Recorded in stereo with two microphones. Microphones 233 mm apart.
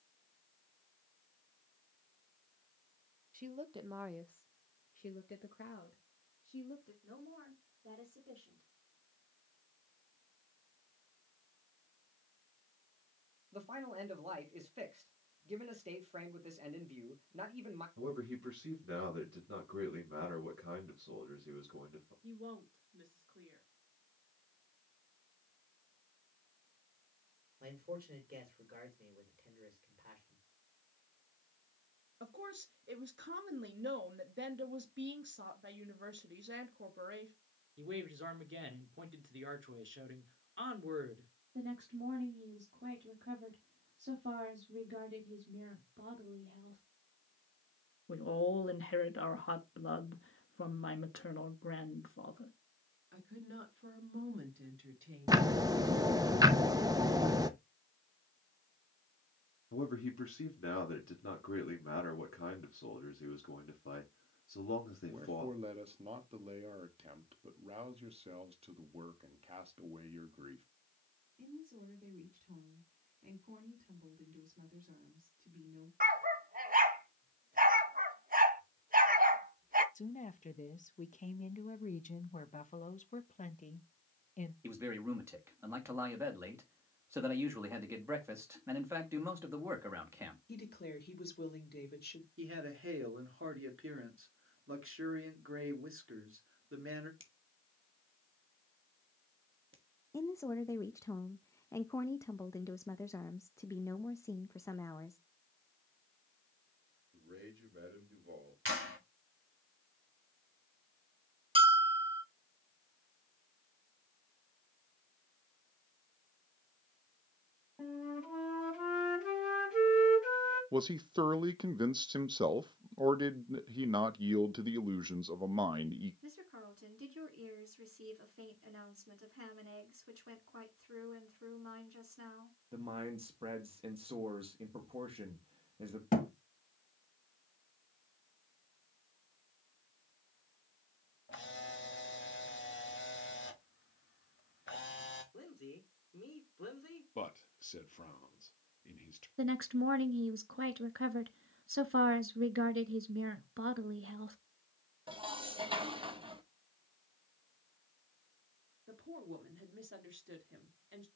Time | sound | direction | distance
3.3 | a woman speaking | 40° right (ahead or behind) | 0.7 m
7.0 | a woman speaking | 75° right (ahead or behind) | 3.5 m
13.5 | a man speaking | 30° right (ahead or behind) | 1.9 m
18.0 | a man speaking | 75° right (ahead or behind) | 3.5 m
22.2 | a woman speaking | 60° right (ahead or behind) | 2.5 m
27.6 | a man speaking | 40° right (ahead or behind) | 3.5 m
32.2 | a woman speaking | 55° right (ahead or behind) | 1.3 m
37.8 | a man speaking | 60° right (ahead or behind) | 1.8 m
41.5 | a woman speaking | 50° right (ahead or behind) | 1.6 m
48.1 | a woman speaking | 65° left (ahead or behind) | 1.0 m
53.1 | a woman speaking | 60° right (ahead or behind) | 1.8 m
55.3 | ticking | 15° right (ahead or behind) | 0.7 m
59.7 | a man speaking | 70° left (ahead or behind) | 1.4 m
65.1 | a man speaking | 25° right (ahead or behind) | 1.2 m
71.4 | a woman speaking | 35° right (ahead or behind) | 3.5 m
76.0 | a dog barking | 40° right (ahead or behind) | 0.6 m
80.0 | a woman speaking | 35° left (ahead or behind) | 0.7 m
84.6 | a man speaking | 10° right (ahead or behind) | 1.8 m
90.5 | a woman speaking | 45° left (ahead or behind) | 2 m
92.4 | a man speaking | 65° right (ahead or behind) | 1.8 m
97.2 | a finger snap | 60° right (ahead or behind) | 1.3 m
100.1 | a woman speaking | 15° left (ahead or behind) | 0.5 m
107.1 | a man speaking | 60° right (ahead or behind) | 3.5 m
108.7 | a clap | 70° right (ahead or behind) | 3 m
111.5 | a bell | 25° right (ahead or behind) | 0.6 m
117.8 | a flute | centre (ahead or behind) | 2.5 m
120.7 | a man speaking | 20° right (ahead or behind) | 0.5 m
126.2 | a woman speaking | 75° right (ahead or behind) | 1.8 m
132.7 | a man speaking | 25° right (ahead or behind) | 1.3 m
136.1 | a thud | 35° left (ahead or behind) | 1.4 m
141.3 | a camera shutter | 55° left (ahead or behind) | 1.2 m
145.3 | a man speaking | 80° left | 2 m
147.2 | a man speaking | 35° left (ahead or behind) | 1.0 m
149.4 | a woman speaking | 65° right (ahead or behind) | 0.8 m
155.1 | dishes clattering | 25° right (ahead or behind) | 0.6 m
158.9 | a woman speaking | 60° right (ahead or behind) | 1.5 m